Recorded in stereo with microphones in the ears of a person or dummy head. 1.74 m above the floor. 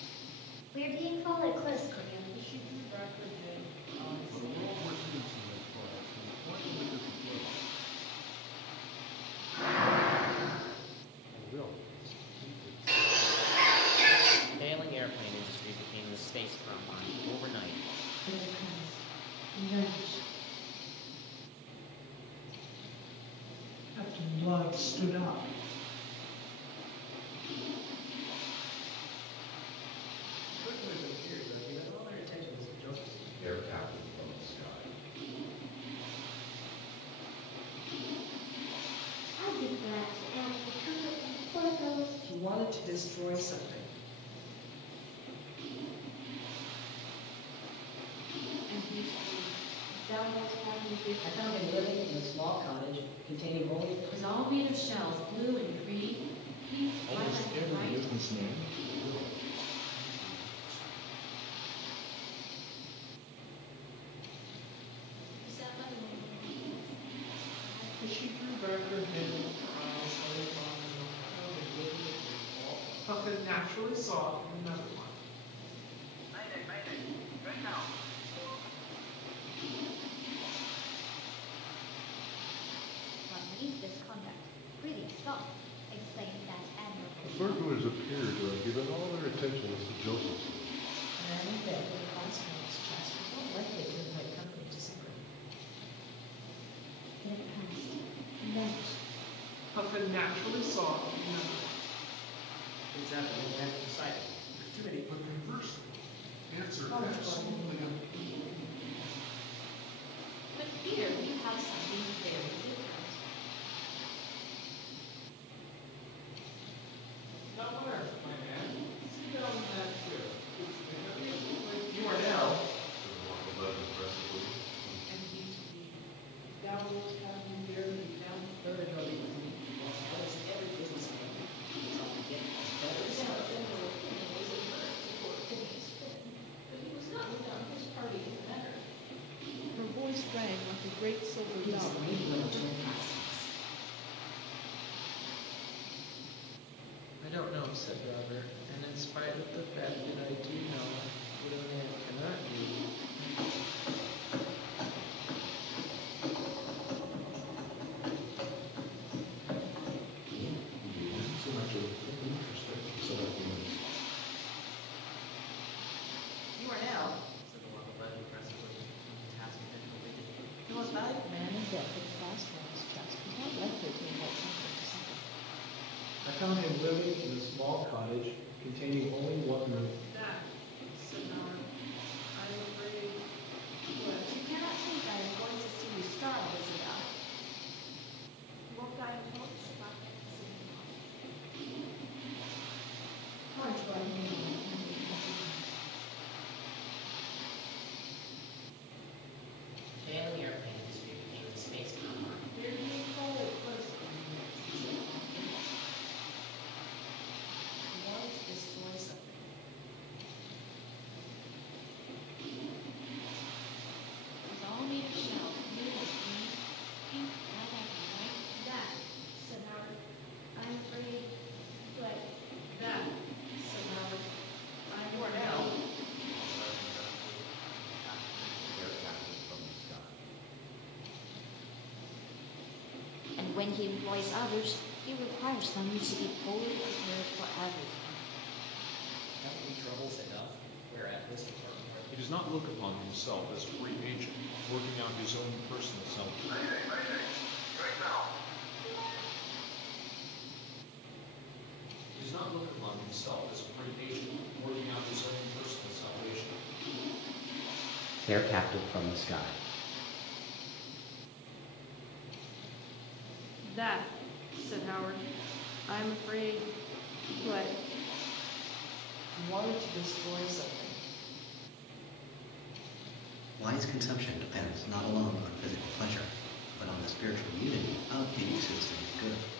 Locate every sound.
0.7 s a woman speaking: 65° left (ahead or behind), 1.9 m; by 2.2 s 30° left (ahead or behind), 2 m
2.3 s a woman speaking: 35° right (ahead or behind), 1.5 m
4.3 s a man speaking: 65° right (ahead or behind), 0.8 m
9.5 s a whoosh: 10° right (ahead or behind), 1.1 m
11.3 s a man speaking: 5° left (ahead or behind), 0.6 m
12.9 s a bird: 50° right (ahead or behind), 1.9 m
14.4 s a man speaking: 30° left (ahead or behind), 0.6 m
18.3 s a woman speaking: 40° left (ahead or behind), 1.6 m
23.9 s a woman speaking: 75° left (ahead or behind), 2.5 m
30.5 s a man speaking: 60° left (ahead or behind), 3 m
33.4 s a man speaking: 45° left (ahead or behind), 2.5 m
39.4 s a woman speaking: 45° left (ahead or behind), 3 m
42.2 s a woman speaking: 50° left (ahead or behind), 2.5 m
48.7 s a woman speaking: 75° left (ahead or behind), 3 m
51.2 s a man speaking: 25° left (ahead or behind), 2 m
54.0 s a woman speaking: 70° right (ahead or behind), 1.7 m
57.1 s a man speaking: 40° right (ahead or behind), 1.0 m
58.8 s a man speaking: 70° right (ahead or behind), 1.3 m
65.5 s a woman speaking: 60° left (ahead or behind), 1.5 m
68.0 s a woman speaking: 60° right (ahead or behind), 1.4 m
71.2 s a man speaking: 70° left (ahead or behind), 3.5 m
73.0 s a woman speaking: 20° left (ahead or behind), 1.8 m
76.3 s a man speaking: 5° left (ahead or behind), 0.9 m
83.3 s a woman speaking: 10° left (ahead or behind), 1.0 m
87.2 s a man speaking: 10° left (ahead or behind), 0.6 m
91.2 s a woman speaking: 25° left (ahead or behind), 1.7 m
97.2 s a woman speaking: 75° left (ahead or behind), 0.7 m
99.7 s a woman speaking: 60° right (ahead or behind), 1.4 m
102.9 s a man speaking: 65° left (ahead or behind), 1.6 m
105.1 s a man speaking: 35° right (ahead or behind), 1.9 m
106.9 s a woman speaking: 70° left (ahead or behind), 2.5 m
110.6 s a woman speaking: 50° left (ahead or behind), 2.5 m
117.5 s a man speaking: 35° left (ahead or behind), 3 m
121.9 s a man speaking: 30° left (ahead or behind), 2.5 m
125.1 s a woman speaking: 40° left (ahead or behind), 3.5 m
128.5 s a man speaking: 55° right (ahead or behind), 0.9 m
130.1 s a man speaking: 75° left (ahead or behind), 2.5 m
132.9 s a woman speaking: 40° left (ahead or behind), 2.5 m
139.8 s a woman speaking: 45° right (ahead or behind), 0.6 m
141.6 s a woman speaking: 75° left (ahead or behind), 1.1 m
147.2 s a woman speaking: 60° left (ahead or behind), 1.0 m
153.4 s keys jangling: 10° left (ahead or behind), 1.2 m
160.3 s a man speaking: 30° left (ahead or behind), 3.5 m
166.6 s a man speaking: 65° left (ahead or behind), 1.8 m
171.2 s a woman speaking: 15° right (ahead or behind), 0.6 m
176.2 s a man speaking: 50° right (ahead or behind), 1.5 m
180.0 s a woman speaking: 80° right, 1.4 m
184.2 s a woman speaking: 70° right (ahead or behind), 1.0 m
188.7 s a woman speaking: 20° right (ahead or behind), 0.9 m
193.6 s a woman speaking: 60° left (ahead or behind), 3.5 m
199.9 s a man speaking: 70° right (ahead or behind), 2 m
202.5 s a woman speaking: 30° left (ahead or behind), 2 m
207.9 s a woman speaking: 50° left (ahead or behind), 1.9 m
214.4 s a woman speaking: 40° left (ahead or behind), 0.8 m
218.5 s a woman speaking: 55° right (ahead or behind), 1.3 m
222.6 s a woman speaking: 40° left (ahead or behind), 3.5 m
225.1 s a man speaking: 10° left (ahead or behind), 1.6 m
228.8 s a man speaking: 10° right (ahead or behind), 0.8 m
233.4 s a woman speaking: 30° left (ahead or behind), 0.7 m
239.4 s a man speaking: 50° right (ahead or behind), 1.1 m
242.1 s a man speaking: 35° left (ahead or behind), 0.7 m
246.5 s a man speaking: 60° left (ahead or behind), 3 m
252.1 s a man speaking: 50° left (ahead or behind), 3.5 m
258.3 s a man speaking: 10° left (ahead or behind), 0.7 m
263.6 s a woman speaking: centre (ahead or behind), 0.6 m
269.3 s a woman speaking: 20° right (ahead or behind), 1.2 m
273.6 s a man speaking: 85° left, 1.2 m